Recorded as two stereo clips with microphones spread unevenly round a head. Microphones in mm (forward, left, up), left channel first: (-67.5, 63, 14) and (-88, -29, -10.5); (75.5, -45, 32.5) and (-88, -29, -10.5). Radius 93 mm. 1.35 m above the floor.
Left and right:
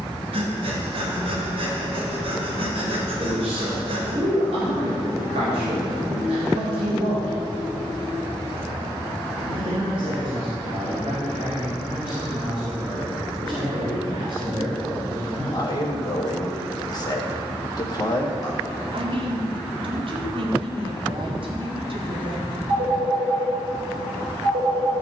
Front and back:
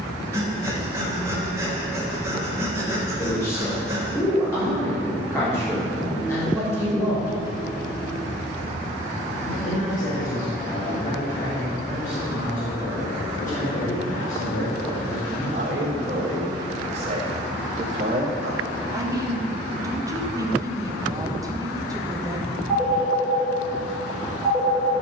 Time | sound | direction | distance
0.3 | breathing | 110° right | 2.5 m
3.2 | a man speaking | 80° right | 3.5 m
9.5 | a man speaking | 40° right | 2.5 m
15.4 | a man speaking | 115° left | 1.8 m
18.9 | a woman speaking | 120° right | 1.5 m
22.7 | a phone ringing | 95° right | 3.5 m